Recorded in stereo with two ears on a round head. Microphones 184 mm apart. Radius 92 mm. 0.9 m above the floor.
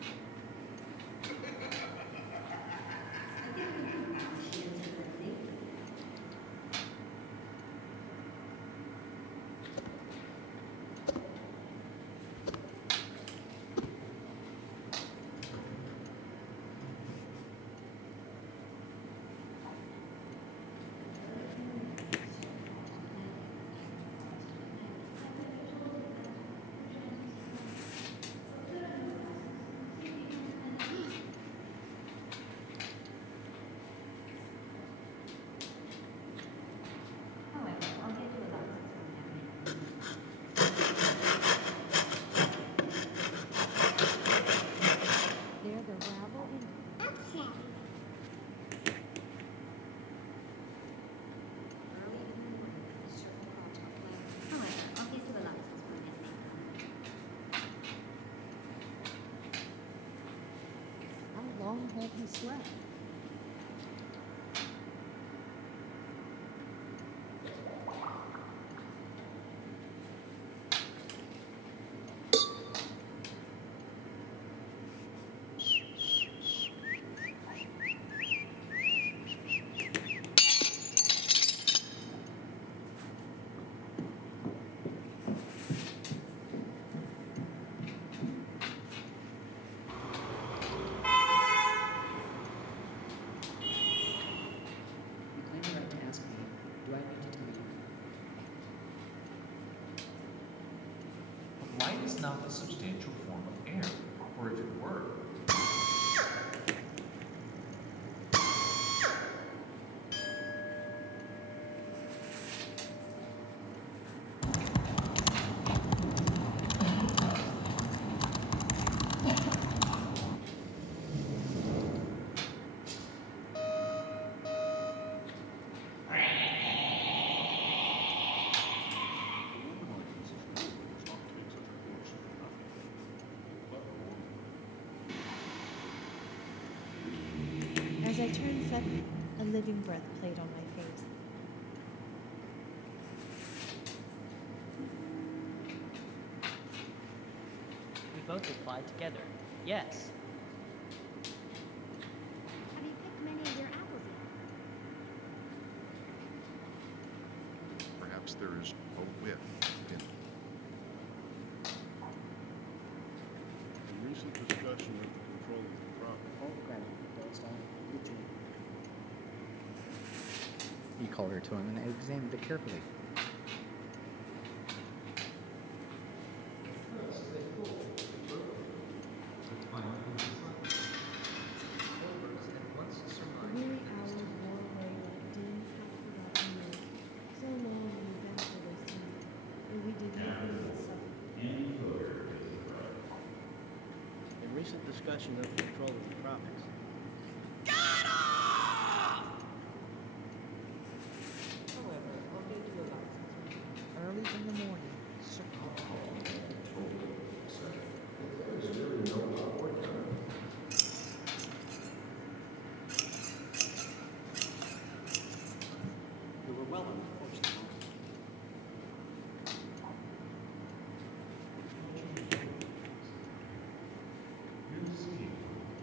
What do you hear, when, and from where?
1.2 s laughter: 45° left (ahead or behind), 4 m; by 4.3 s 35° left (ahead or behind), 7.5 m
3.4 s a woman speaking: 40° left (ahead or behind), 8.5 m
9.8 s a whoosh: 75° left (ahead or behind), 0.9 m
15.3 s a drawer: 75° left (ahead or behind), 3.5 m
21.1 s a woman speaking: 35° left (ahead or behind), 7 m
25.2 s a woman speaking: 60° left (ahead or behind), 9.5 m
30.9 s a gasp: 70° right (ahead or behind), 2 m
37.5 s a woman speaking: 10° right (ahead or behind), 9 m
39.7 s sawing: 65° left (ahead or behind), 1.3 m
45.6 s a woman speaking: 5° right (ahead or behind), 0.7 m
47.0 s a child speaking: 25° left (ahead or behind), 1.2 m
51.9 s a woman speaking: 75° left (ahead or behind), 3 m
54.5 s a woman speaking: 70° left (ahead or behind), 2.5 m
61.3 s a woman speaking: 20° right (ahead or behind), 1.1 m
67.4 s a pop: 70° right (ahead or behind), 5.5 m
72.3 s a cowbell: 30° right (ahead or behind), 0.7 m
75.6 s a bird: 40° left (ahead or behind), 0.5 m
80.4 s breaking glass: 25° left (ahead or behind), 0.6 m
83.6 s footsteps: 15° right (ahead or behind), 1.1 m; by 89.3 s 45° left (ahead or behind), 4 m
89.9 s a car horn: 5° left (ahead or behind), 5 m
95.3 s a man speaking: 45° left (ahead or behind), 2.5 m
101.6 s a man speaking: 5° left (ahead or behind), 4.5 m
105.5 s a drill: 60° right (ahead or behind), 3 m
110.1 s a clink: 50° left (ahead or behind), 2.5 m
114.4 s typing on a keyboard: 25° left (ahead or behind), 1.1 m
120.5 s tape being pulled: 40° right (ahead or behind), 5.5 m
123.5 s an alarm: 20° left (ahead or behind), 3.5 m
126.1 s a scream: 20° left (ahead or behind), 8 m
129.5 s a man speaking: 25° left (ahead or behind), 2 m
135.1 s singing: centre (ahead or behind), 2 m
138.0 s a woman speaking: 35° left (ahead or behind), 0.8 m
144.8 s a ringtone: 10° right (ahead or behind), 9.5 m
148.1 s a man speaking: centre (ahead or behind), 1.0 m
152.8 s a woman speaking: 35° left (ahead or behind), 0.7 m
158.0 s a man speaking: 70° right (ahead or behind), 0.6 m
163.9 s a man speaking: 70° right (ahead or behind), 1.0 m
166.4 s a man speaking: 15° left (ahead or behind), 2 m
171.0 s a man speaking: 5° right (ahead or behind), 0.6 m
176.6 s a man speaking: 5° left (ahead or behind), 9 m
180.6 s a chime: 55° left (ahead or behind), 4 m
182.0 s a man speaking: 70° right (ahead or behind), 4.5 m
183.4 s a woman speaking: 35° left (ahead or behind), 1.2 m
190.1 s a man speaking: 50° left (ahead or behind), 7.5 m
194.4 s a man speaking: 60° right (ahead or behind), 0.9 m
197.7 s a shout: 65° right (ahead or behind), 2 m
201.8 s a woman speaking: 25° right (ahead or behind), 4 m
203.9 s a woman speaking: 15° right (ahead or behind), 0.8 m
205.5 s a man speaking: 20° left (ahead or behind), 7.5 m
210.1 s scissors: 75° right (ahead or behind), 2 m
216.5 s a man speaking: 30° left (ahead or behind), 2 m
221.8 s a man speaking: 45° right (ahead or behind), 7.5 m